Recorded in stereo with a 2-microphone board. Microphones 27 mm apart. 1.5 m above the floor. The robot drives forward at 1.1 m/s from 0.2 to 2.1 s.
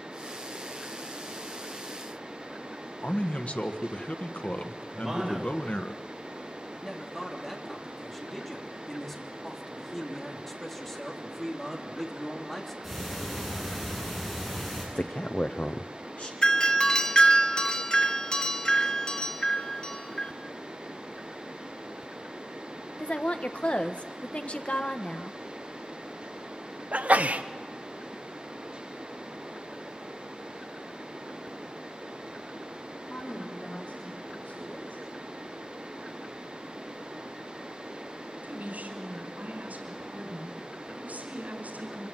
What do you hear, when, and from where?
3.0 s a man speaking: 60° left (ahead or behind), 1.2 m
4.9 s a man speaking: 10° right (ahead or behind), 7 m
6.8 s a man speaking: 10° left (ahead or behind), 3 m
12.8 s ticking: 5° left (ahead or behind), 8 m
14.9 s a man speaking: 70° left (ahead or behind), 0.8 m
16.4 s a doorbell: 35° left (ahead or behind), 1.4 m
23.0 s a woman speaking: 55° left (ahead or behind), 1.3 m
26.9 s a sneeze: 70° right (ahead or behind), 1.0 m
33.1 s a woman speaking: 85° left, 4 m
38.4 s a woman speaking: 80° right, 5.5 m